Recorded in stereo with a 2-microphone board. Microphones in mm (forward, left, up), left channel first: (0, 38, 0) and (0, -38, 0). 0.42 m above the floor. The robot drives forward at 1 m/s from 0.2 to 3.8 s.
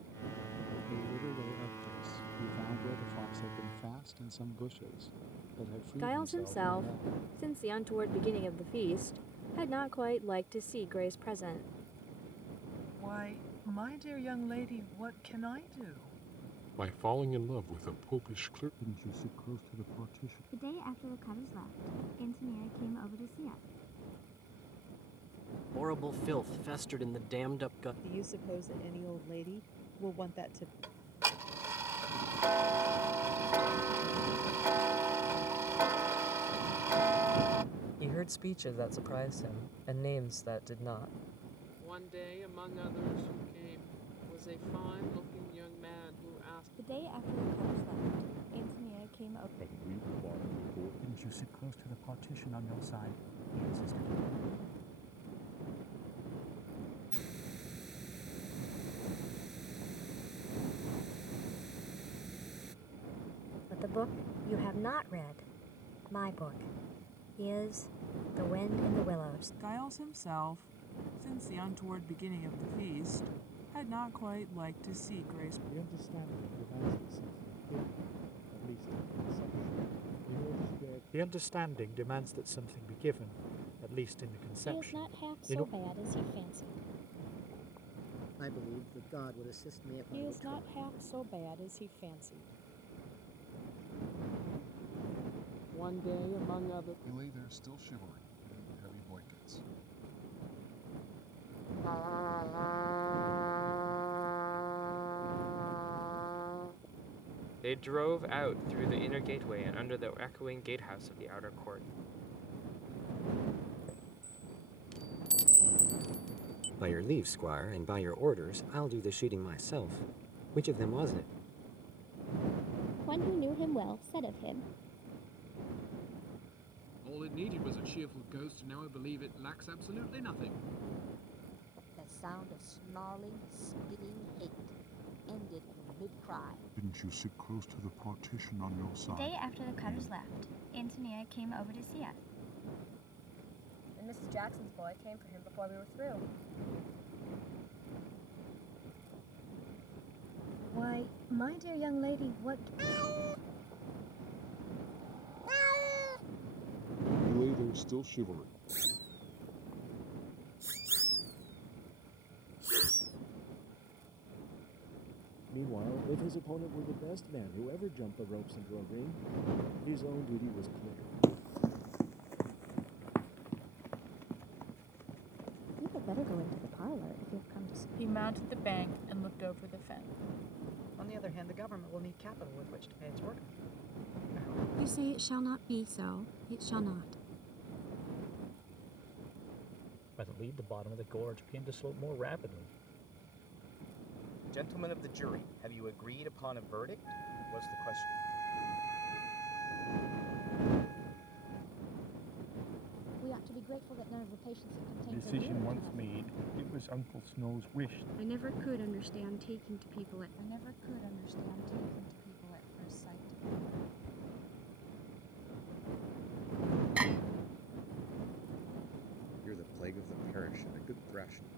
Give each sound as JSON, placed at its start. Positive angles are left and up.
{"t": 0.9, "sound": "a man speaking", "side_deg": -5}
{"t": 6.0, "sound": "a woman speaking", "side_deg": 25}
{"t": 13.0, "sound": "a woman speaking", "side_deg": -10}
{"t": 16.8, "sound": "a man speaking", "side_deg": -15}
{"t": 18.8, "sound": "a man speaking", "side_deg": 55}
{"t": 20.5, "sound": "a woman speaking", "side_deg": 35}
{"t": 25.8, "sound": "a man speaking", "side_deg": 0}
{"t": 28.0, "sound": "a woman speaking", "side_deg": 35}
{"t": 30.8, "sound": "ticking", "side_deg": -35}
{"t": 38.0, "sound": "a man speaking", "side_deg": 55}
{"t": 41.8, "sound": "a woman speaking", "side_deg": -15}
{"t": 46.8, "sound": "a woman speaking", "side_deg": -30}
{"t": 49.6, "sound": "a man speaking", "side_deg": 0}
{"t": 51.0, "sound": "a man speaking", "side_deg": 40}
{"t": 57.1, "sound": "a hiss", "side_deg": -5}
{"t": 63.7, "sound": "a woman speaking", "side_deg": 35}
{"t": 69.6, "sound": "a woman speaking", "side_deg": -35}
{"t": 75.7, "sound": "a man speaking", "side_deg": 55}
{"t": 81.1, "sound": "a man speaking", "side_deg": -30}
{"t": 84.7, "sound": "a woman speaking", "side_deg": -75}
{"t": 88.4, "sound": "a man speaking", "side_deg": 45}
{"t": 90.1, "sound": "a woman speaking", "side_deg": -30}
{"t": 95.7, "sound": "a woman speaking", "side_deg": 60}
{"t": 97.0, "sound": "a man speaking", "side_deg": -65}
{"t": 101.8, "sound": "a trumpet", "side_deg": 80}
{"t": 107.6, "sound": "a man speaking", "side_deg": 5}
{"t": 113.9, "sound": "a chime", "side_deg": 10}
{"t": 116.8, "sound": "a man speaking", "side_deg": -30}
{"t": 123.1, "sound": "a woman speaking", "side_deg": 85}
{"t": 127.0, "sound": "a man speaking", "side_deg": -20}
{"t": 132.0, "sound": "a woman speaking", "side_deg": -5}
{"t": 136.8, "sound": "a man speaking", "side_deg": -60}
{"t": 139.1, "sound": "a woman speaking", "side_deg": 15}
{"t": 144.0, "sound": "a woman speaking", "side_deg": -50}
{"t": 150.7, "sound": "a woman speaking", "side_deg": -65}
{"t": 152.8, "sound": "a cat meowing", "side_deg": -70}
{"t": 157.3, "sound": "a man speaking", "side_deg": -60}
{"t": 158.7, "sound": "a siren", "side_deg": -40}
{"t": 165.5, "sound": "a man speaking", "side_deg": 75}
{"t": 171.2, "sound": "running footsteps", "side_deg": 40}
{"t": 175.8, "sound": "a woman speaking", "side_deg": -35}
{"t": 178.0, "sound": "a woman speaking", "side_deg": 35}
{"t": 181.0, "sound": "a man speaking", "side_deg": 10}
{"t": 184.8, "sound": "a woman speaking", "side_deg": -75}
{"t": 190.2, "sound": "a man speaking", "side_deg": 15}
{"t": 194.5, "sound": "a man speaking", "side_deg": 55}
{"t": 197.1, "sound": "a flute", "side_deg": 40}
{"t": 203.2, "sound": "a woman speaking", "side_deg": 80}
{"t": 205.1, "sound": "a man speaking", "side_deg": -25}
{"t": 208.2, "sound": "a woman speaking", "side_deg": -15}
{"t": 210.4, "sound": "a woman speaking", "side_deg": 65}
{"t": 214.0, "sound": "knocking", "side_deg": -20}
{"t": 219.4, "sound": "a man speaking", "side_deg": 45}